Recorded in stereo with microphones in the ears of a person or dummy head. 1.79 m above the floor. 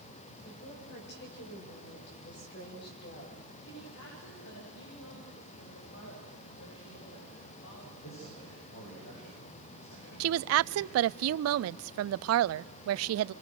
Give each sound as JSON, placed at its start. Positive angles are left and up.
{"t": 0.4, "sound": "a woman speaking", "side_deg": 55, "distance_m": 7.0}
{"t": 3.6, "sound": "a woman speaking", "side_deg": 70, "distance_m": 8.5}
{"t": 8.0, "sound": "a man speaking", "side_deg": 85, "distance_m": 8.0}
{"t": 10.2, "sound": "a woman speaking", "side_deg": -75, "distance_m": 0.5}